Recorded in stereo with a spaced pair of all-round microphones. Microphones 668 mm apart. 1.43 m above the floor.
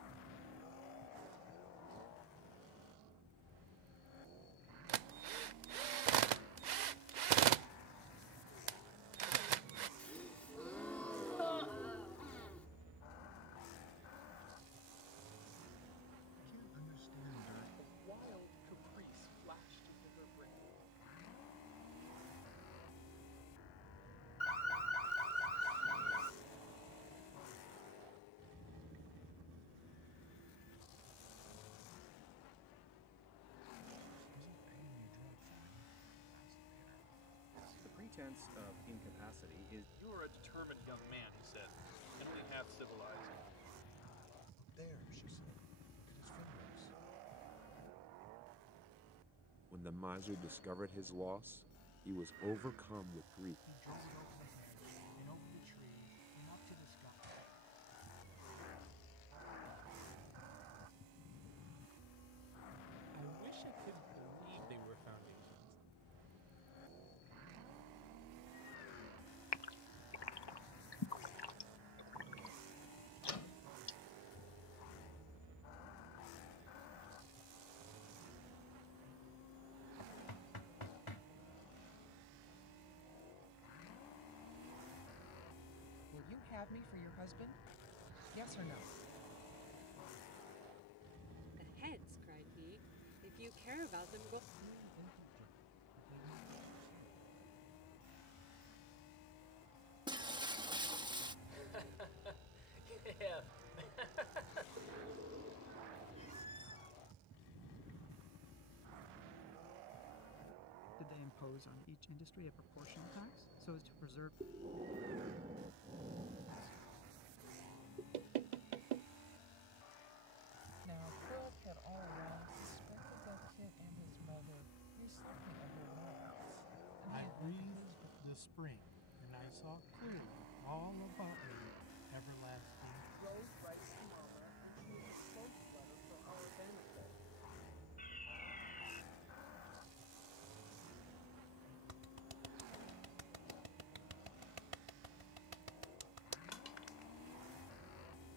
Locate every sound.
4.9 s a drill: 90° right
10.0 s a gasp: centre (ahead or behind)
16.4 s a man speaking: 40° left (ahead or behind)
17.8 s a woman speaking: 80° right
24.4 s an alarm: 45° left (ahead or behind)
34.3 s a man speaking: 65° right (ahead or behind)
37.8 s a man speaking: 5° right (ahead or behind)
40.0 s a man speaking: 85° left
44.6 s a man speaking: 75° left (ahead or behind)
49.7 s a man speaking: 5° right (ahead or behind)
53.7 s a man speaking: 80° left
57.2 s a gunshot: 60° right (ahead or behind)
63.1 s a man speaking: 55° right (ahead or behind)
69.5 s a gasp: 35° left (ahead or behind)
73.2 s a microwave: 55° left (ahead or behind)
80.0 s knocking: 45° left (ahead or behind)
86.1 s a woman speaking: 45° left (ahead or behind)
91.6 s a woman speaking: 15° right (ahead or behind)
94.5 s a man speaking: 50° right (ahead or behind)
100.1 s breaking glass: 5° right (ahead or behind)
101.5 s laughter: 80° left
104.8 s breathing: 20° right (ahead or behind)
106.2 s a squeak: 10° left (ahead or behind)
111.0 s a man speaking: 25° left (ahead or behind)
114.4 s breathing: 10° right (ahead or behind)
118.1 s knocking: 85° right
120.8 s a woman speaking: 55° right (ahead or behind)
127.1 s a man speaking: 35° left (ahead or behind)
133.1 s a woman speaking: 55° left (ahead or behind)
138.0 s a fire alarm: 10° left (ahead or behind)
141.9 s a clap: 50° right (ahead or behind)
146.5 s crushing: 85° left